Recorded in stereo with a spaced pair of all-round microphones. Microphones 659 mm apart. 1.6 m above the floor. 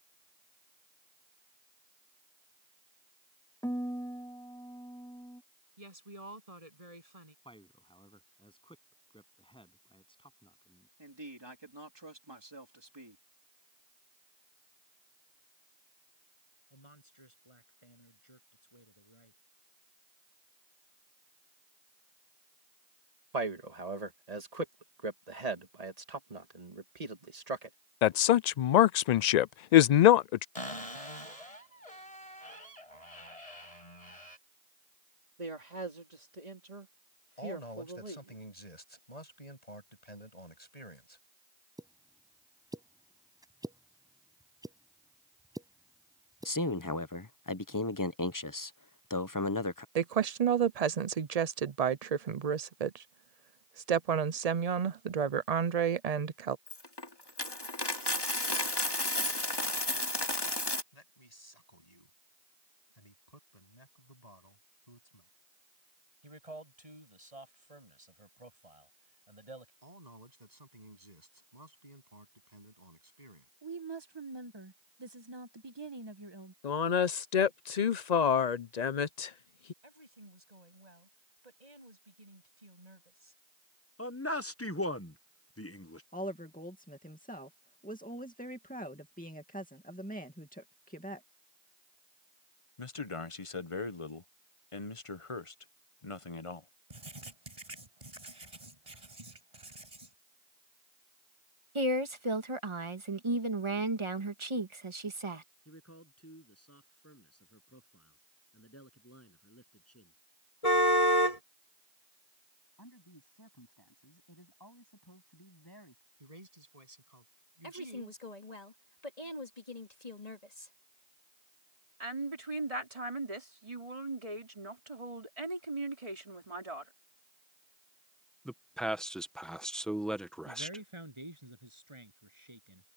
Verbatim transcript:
Yes, we all thought it very funny. Quairo, however, as quickly gripped the head by its topknot and... Indeed, I could not trust myself to speak. A monstrous black banner jerked its way to the right. Quairo, however, as quickly gripped the head by its topknot and repeatedly struck it. That such marksmanship is not a... They are hazardous to enter. All knowledge that something exists must be in part dependent on experience. Soon, however, I became again anxious, though from another... They questioned all the peasants suggested by Trifon Borisovich. Stepan and Semyon, the driver Andrei, and Kel... Let me suckle you. And he put the neck of the bottle to its mouth. He recalled, too, the soft firmness of her profile, and the delicate... All knowledge that something exists must be in part dependent on experience. We must remember, this is not the beginning of your illness. Gone a step too far, damn it. He... Everything was going well, but Anne was beginning to feel nervous. A nasty one, the English... Oliver Goldsmith himself was always very proud of being a cousin of the man who took Quebec. Mister Darcy said very little, and Mister Hurst nothing at all. Tears filled her eyes and even ran down her cheeks as she sat. He recalled, too, the soft firmness of her profile and the delicate line of her lifted chin. Under these circumstances, it is always supposed to be very... He raised his voice and called, Eugene. Everything was going well, but Anne was beginning to feel nervous. And between that time and this, you will engage not to hold any communication with my daughter. The past is past, so let it rest. The very foundations of his strength were shaken.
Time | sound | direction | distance
3.6 | a guitar | 5° left (ahead or behind) | ?
5.8 | a woman speaking | 60° right (ahead or behind) | ?
7.5 | a man speaking | 5° left (ahead or behind) | ?
11.0 | a man speaking | 40° right (ahead or behind) | ?
16.7 | a man speaking | 50° left (ahead or behind) | ?
23.3 | a man speaking | 70° right (ahead or behind) | ?
28.0 | a man speaking | 80° left | ?
30.6 | a cupboard door | 65° left (ahead or behind) | ?
35.4 | a man speaking | 85° right | ?
37.4 | a man speaking | 75° left (ahead or behind) | ?
41.8 | a pop | 5° right (ahead or behind) | ?
46.5 | a man speaking | 30° left (ahead or behind) | ?
50.0 | a woman speaking | 65° right (ahead or behind) | ?
56.7 | a dropped coin | 40° left (ahead or behind) | ?
60.9 | a man speaking | 70° left (ahead or behind) | ?
66.2 | a man speaking | 60° right (ahead or behind) | ?
69.8 | a man speaking | 85° right | ?
73.6 | a woman speaking | 40° right (ahead or behind) | ?
76.6 | a woman speaking | 80° left | ?
79.8 | a woman speaking | 90° right | ?
84.0 | a man speaking | 20° left (ahead or behind) | ?
86.1 | a woman speaking | 10° left (ahead or behind) | ?
92.8 | a man speaking | 50° left (ahead or behind) | ?
96.9 | writing | 60° right (ahead or behind) | ?
101.8 | a woman speaking | 45° right (ahead or behind) | ?
105.7 | a man speaking | 20° left (ahead or behind) | ?
110.6 | a car horn | 60° left (ahead or behind) | ?
112.8 | a man speaking | 35° left (ahead or behind) | ?
116.2 | a man speaking | 65° right (ahead or behind) | ?
117.6 | a woman speaking | 75° left (ahead or behind) | ?
122.0 | a woman speaking | 60° right (ahead or behind) | ?
128.4 | a man speaking | centre (ahead or behind) | ?
130.4 | a man speaking | 45° right (ahead or behind) | ?